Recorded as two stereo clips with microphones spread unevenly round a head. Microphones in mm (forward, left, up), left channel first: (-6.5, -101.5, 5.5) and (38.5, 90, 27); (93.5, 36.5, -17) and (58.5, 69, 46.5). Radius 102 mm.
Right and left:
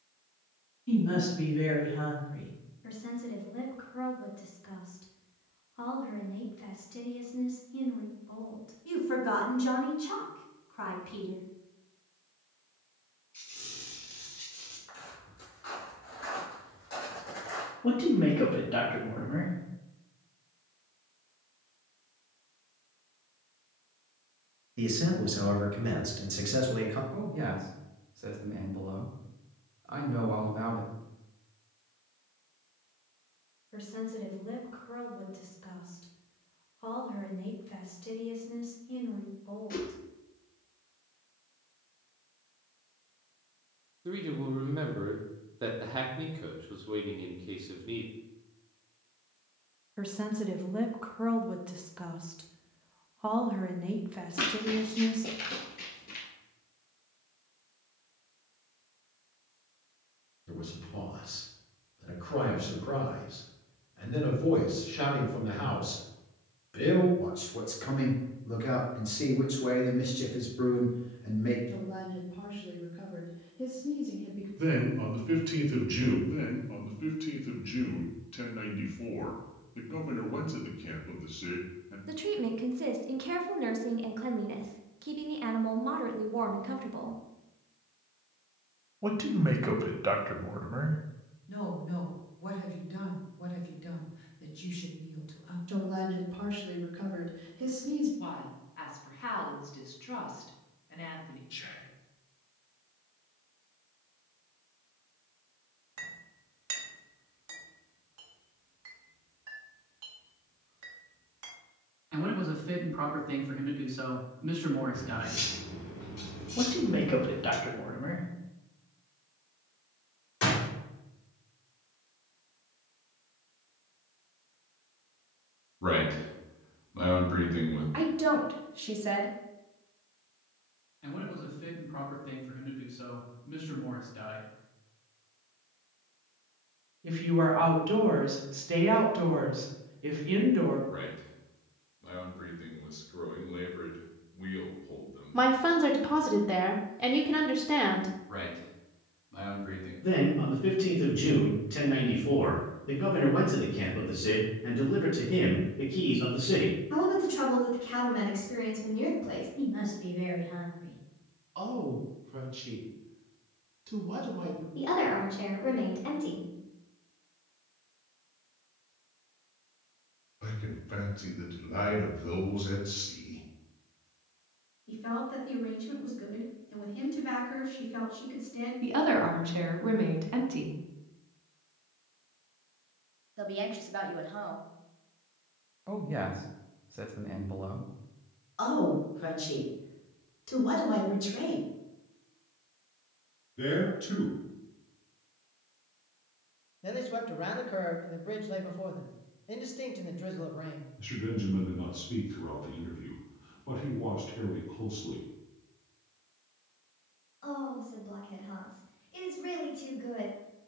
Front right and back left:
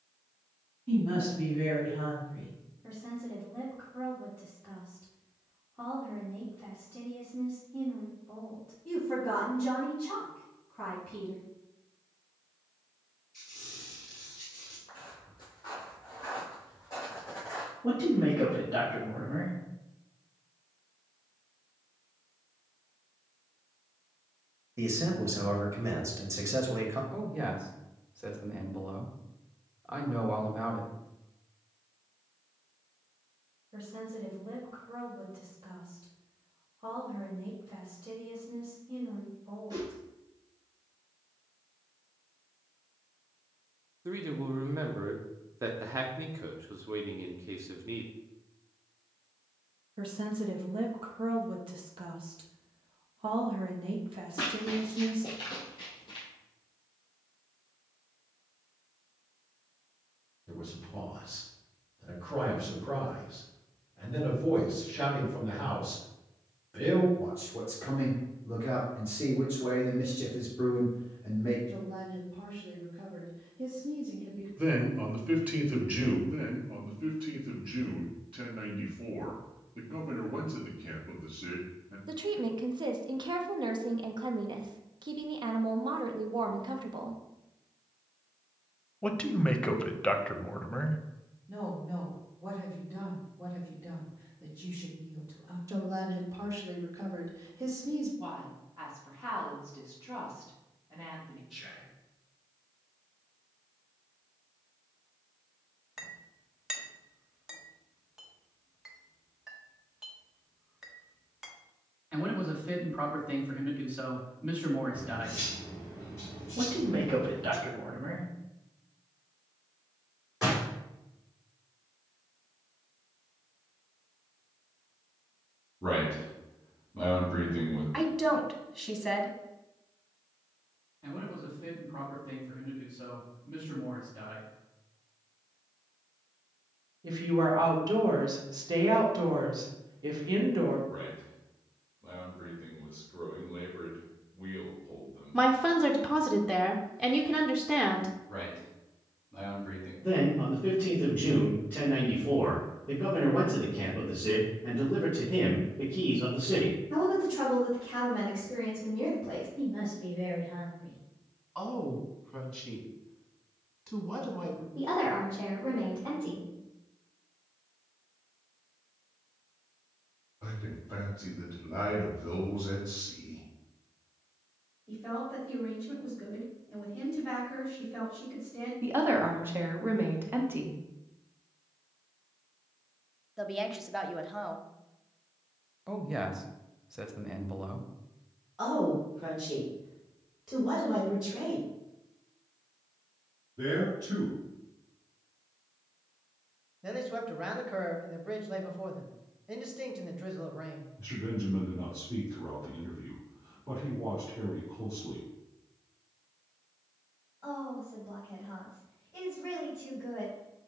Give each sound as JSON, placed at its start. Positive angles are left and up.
{"t": 0.9, "sound": "a woman speaking", "azimuth_deg": -155, "distance_m": 2.0}
{"t": 2.8, "sound": "a woman speaking", "azimuth_deg": -140, "distance_m": 1.5}
{"t": 8.8, "sound": "a woman speaking", "azimuth_deg": -110, "distance_m": 1.5}
{"t": 13.3, "sound": "a squeak", "azimuth_deg": 170, "distance_m": 1.1}
{"t": 14.9, "sound": "footsteps", "azimuth_deg": -125, "distance_m": 1.5}
{"t": 17.8, "sound": "a man speaking", "azimuth_deg": -170, "distance_m": 0.9}
{"t": 24.8, "sound": "a man speaking", "azimuth_deg": 105, "distance_m": 1.2}
{"t": 27.1, "sound": "a man speaking", "azimuth_deg": 60, "distance_m": 1.5}
{"t": 33.7, "sound": "a woman speaking", "azimuth_deg": -165, "distance_m": 1.4}
{"t": 39.7, "sound": "a whoosh", "azimuth_deg": -145, "distance_m": 0.6}
{"t": 44.0, "sound": "a man speaking", "azimuth_deg": 20, "distance_m": 0.6}
{"t": 50.0, "sound": "a woman speaking", "azimuth_deg": 165, "distance_m": 0.6}
{"t": 54.4, "sound": "running footsteps", "azimuth_deg": -150, "distance_m": 1.8}
{"t": 60.5, "sound": "a man speaking", "azimuth_deg": -125, "distance_m": 2.0}
{"t": 67.2, "sound": "a man speaking", "azimuth_deg": -145, "distance_m": 1.8}
{"t": 71.7, "sound": "a woman speaking", "azimuth_deg": -175, "distance_m": 0.8}
{"t": 74.6, "sound": "a man speaking", "azimuth_deg": 45, "distance_m": 1.5}
{"t": 76.3, "sound": "a man speaking", "azimuth_deg": -160, "distance_m": 1.0}
{"t": 82.1, "sound": "a woman speaking", "azimuth_deg": 95, "distance_m": 0.7}
{"t": 89.0, "sound": "a man speaking", "azimuth_deg": 0, "distance_m": 0.7}
{"t": 91.5, "sound": "a woman speaking", "azimuth_deg": -140, "distance_m": 1.3}
{"t": 95.7, "sound": "a woman speaking", "azimuth_deg": 90, "distance_m": 1.4}
{"t": 98.2, "sound": "a woman speaking", "azimuth_deg": -140, "distance_m": 1.3}
{"t": 101.5, "sound": "whispering", "azimuth_deg": -95, "distance_m": 0.8}
{"t": 106.0, "sound": "a clink", "azimuth_deg": 65, "distance_m": 1.0}
{"t": 112.1, "sound": "a man speaking", "azimuth_deg": 75, "distance_m": 1.7}
{"t": 114.9, "sound": "cutlery clinking", "azimuth_deg": -115, "distance_m": 1.9}
{"t": 116.6, "sound": "a man speaking", "azimuth_deg": -160, "distance_m": 1.0}
{"t": 120.4, "sound": "a door slam", "azimuth_deg": -145, "distance_m": 1.9}
{"t": 125.8, "sound": "a man speaking", "azimuth_deg": -110, "distance_m": 1.9}
{"t": 127.9, "sound": "a woman speaking", "azimuth_deg": 15, "distance_m": 1.1}
{"t": 131.0, "sound": "a man speaking", "azimuth_deg": -160, "distance_m": 1.8}
{"t": 137.0, "sound": "a woman speaking", "azimuth_deg": 100, "distance_m": 1.2}
{"t": 140.9, "sound": "a man speaking", "azimuth_deg": -130, "distance_m": 1.4}
{"t": 145.3, "sound": "a woman speaking", "azimuth_deg": -10, "distance_m": 0.5}
{"t": 148.3, "sound": "a man speaking", "azimuth_deg": -115, "distance_m": 2.5}
{"t": 150.0, "sound": "a man speaking", "azimuth_deg": -125, "distance_m": 1.4}
{"t": 156.9, "sound": "a woman speaking", "azimuth_deg": -125, "distance_m": 2.0}
{"t": 159.6, "sound": "a woman speaking", "azimuth_deg": -130, "distance_m": 1.9}
{"t": 161.6, "sound": "a woman speaking", "azimuth_deg": 40, "distance_m": 1.7}
{"t": 164.8, "sound": "a woman speaking", "azimuth_deg": -145, "distance_m": 2.0}
{"t": 170.4, "sound": "a man speaking", "azimuth_deg": -155, "distance_m": 1.5}
{"t": 174.9, "sound": "a woman speaking", "azimuth_deg": -130, "distance_m": 2.5}
{"t": 178.8, "sound": "a woman speaking", "azimuth_deg": 85, "distance_m": 1.0}
{"t": 183.4, "sound": "a woman speaking", "azimuth_deg": 50, "distance_m": 0.8}
{"t": 185.9, "sound": "a man speaking", "azimuth_deg": -5, "distance_m": 0.8}
{"t": 188.6, "sound": "a woman speaking", "azimuth_deg": -120, "distance_m": 1.1}
{"t": 193.6, "sound": "a man speaking", "azimuth_deg": -160, "distance_m": 2.0}
{"t": 196.8, "sound": "a man speaking", "azimuth_deg": -65, "distance_m": 0.8}
{"t": 201.0, "sound": "a man speaking", "azimuth_deg": -155, "distance_m": 2.0}
{"t": 207.4, "sound": "a woman speaking", "azimuth_deg": -155, "distance_m": 2.0}